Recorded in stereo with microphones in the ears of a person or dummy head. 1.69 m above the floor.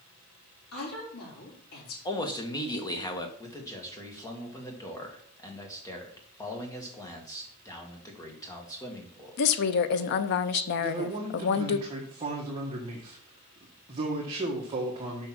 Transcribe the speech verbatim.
I don't know, answered... Almost immediately, however... With a gesture, he flung open the door, and I stared, following his glance down at the Great Town swimming pool. This, reader, is an unvarnished narrative of one... Farther underneath, though a chill fell upon me.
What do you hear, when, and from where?
0.7 s a woman speaking: 80° left, 4.5 m
2.0 s a man speaking: 20° left (ahead or behind), 1.2 m
3.4 s a man speaking: 20° left (ahead or behind), 1.7 m
9.4 s a woman speaking: 55° left (ahead or behind), 0.6 m
10.8 s a man speaking: 25° right (ahead or behind), 1.5 m